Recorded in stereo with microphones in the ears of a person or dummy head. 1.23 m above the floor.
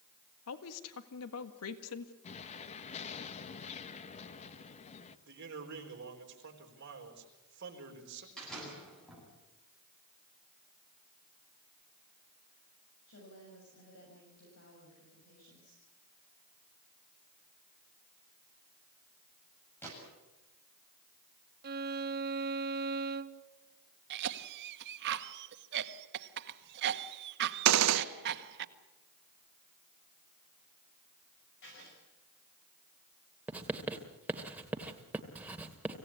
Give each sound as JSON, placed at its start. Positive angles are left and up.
{"t": 0.5, "sound": "a woman speaking", "side_deg": 80, "distance_m": 1.5}
{"t": 2.2, "sound": "an explosion", "side_deg": 35, "distance_m": 1.2}
{"t": 5.3, "sound": "a man speaking", "side_deg": -60, "distance_m": 4.0}
{"t": 8.4, "sound": "a door slam", "side_deg": 0, "distance_m": 8.0}
{"t": 13.1, "sound": "a woman speaking", "side_deg": 65, "distance_m": 7.0}
{"t": 19.8, "sound": "a gunshot", "side_deg": 10, "distance_m": 8.0}
{"t": 21.6, "sound": "a violin", "side_deg": -45, "distance_m": 0.7}
{"t": 24.1, "sound": "a cough", "side_deg": -55, "distance_m": 1.5}
{"t": 27.6, "sound": "a gunshot", "side_deg": -80, "distance_m": 0.9}
{"t": 31.6, "sound": "writing", "side_deg": 60, "distance_m": 5.5}
{"t": 33.5, "sound": "writing", "side_deg": 0, "distance_m": 2.0}